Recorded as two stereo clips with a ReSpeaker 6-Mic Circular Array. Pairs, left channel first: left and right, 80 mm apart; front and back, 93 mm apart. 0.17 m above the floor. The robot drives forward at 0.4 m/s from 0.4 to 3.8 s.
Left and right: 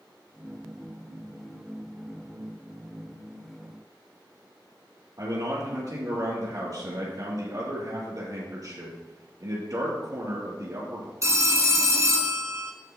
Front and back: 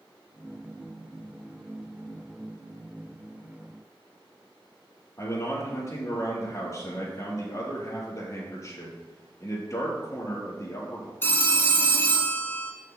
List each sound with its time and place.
5.2 s a man speaking: 50° right, 3.5 m
11.2 s a phone ringing: 60° right, 1.3 m